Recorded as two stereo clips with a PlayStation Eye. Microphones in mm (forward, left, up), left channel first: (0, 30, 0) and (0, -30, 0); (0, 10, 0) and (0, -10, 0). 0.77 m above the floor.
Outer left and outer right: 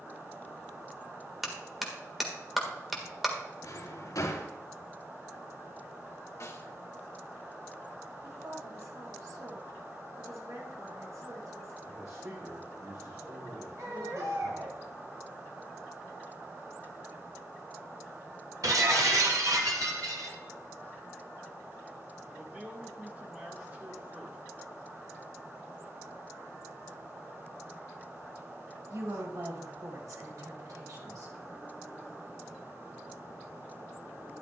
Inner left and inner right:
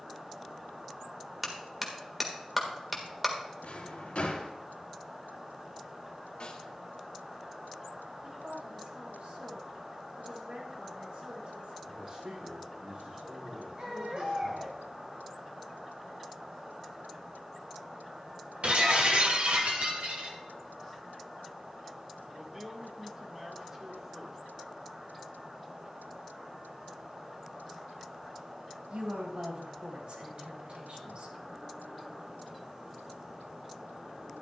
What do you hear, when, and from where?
1.4 s a clap: 5° right (ahead or behind), 1.6 m
3.6 s a drawer: 75° left (ahead or behind), 2 m
6.4 s a snare drum: 50° left (ahead or behind), 1.4 m
8.2 s a woman speaking: 65° right (ahead or behind), 5 m
11.9 s a man speaking: 80° right, 2.5 m
13.8 s a baby crying: 60° right (ahead or behind), 3.5 m
18.6 s breaking glass: 75° right (ahead or behind), 1.4 m
22.3 s a man speaking: 30° right (ahead or behind), 2.5 m
28.9 s a woman speaking: 75° right (ahead or behind), 4 m